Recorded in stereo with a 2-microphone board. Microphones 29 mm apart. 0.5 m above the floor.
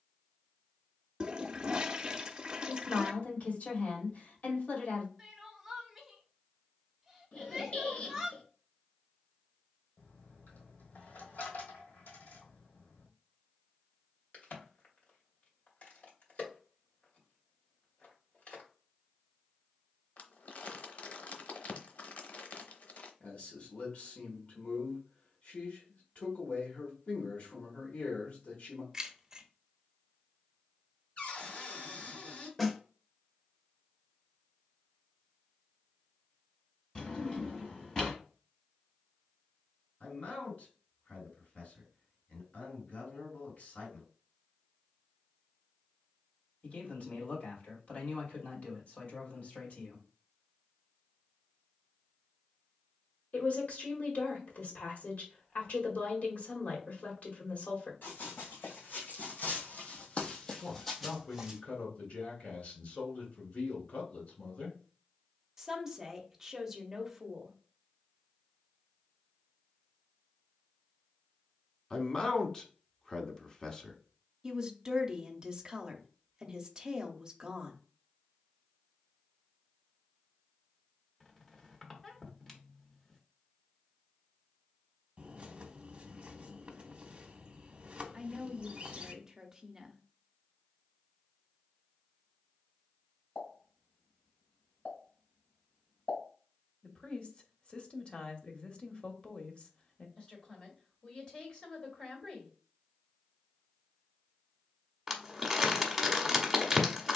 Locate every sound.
1.2 s a toilet flushing: 30° right (ahead or behind), 0.5 m
2.7 s a woman speaking: 55° left (ahead or behind), 2 m
5.2 s crying: 5° right (ahead or behind), 1.2 m
7.3 s a squeak: 50° left (ahead or behind), 1.2 m
10.0 s a dropped coin: 75° left (ahead or behind), 1.4 m
14.3 s a crack: 55° left (ahead or behind), 1.8 m
20.2 s crumpling: 65° left (ahead or behind), 0.8 m
23.2 s a man speaking: 55° left (ahead or behind), 1.3 m
28.9 s keys jangling: 20° right (ahead or behind), 0.7 m
31.2 s a cupboard door: 50° left (ahead or behind), 1.9 m
32.6 s a snare drum: 5° left (ahead or behind), 0.7 m
37.0 s a drawer: 25° left (ahead or behind), 1.6 m
40.0 s a man speaking: 55° left (ahead or behind), 3 m
46.6 s a man speaking: 50° left (ahead or behind), 2 m
53.3 s a woman speaking: 60° left (ahead or behind), 1.7 m
58.0 s running footsteps: 80° left, 2.5 m; by 61.6 s 15° right (ahead or behind), 1.4 m
60.6 s a man speaking: 50° left (ahead or behind), 1.8 m
65.6 s a woman speaking: 15° right (ahead or behind), 1.0 m
71.9 s a man speaking: 20° left (ahead or behind), 0.9 m
74.4 s a woman speaking: 25° right (ahead or behind), 0.8 m
81.2 s a squeak: 20° left (ahead or behind), 1.0 m
85.2 s a bird: 40° right (ahead or behind), 0.8 m
88.1 s a woman speaking: 20° right (ahead or behind), 0.7 m
93.3 s a pop: 75° left (ahead or behind), 1.8 m
96.8 s a woman speaking: 35° left (ahead or behind), 0.9 m
100.2 s a woman speaking: 30° left (ahead or behind), 1.7 m
105.1 s crumpling: 5° right (ahead or behind), 1.1 m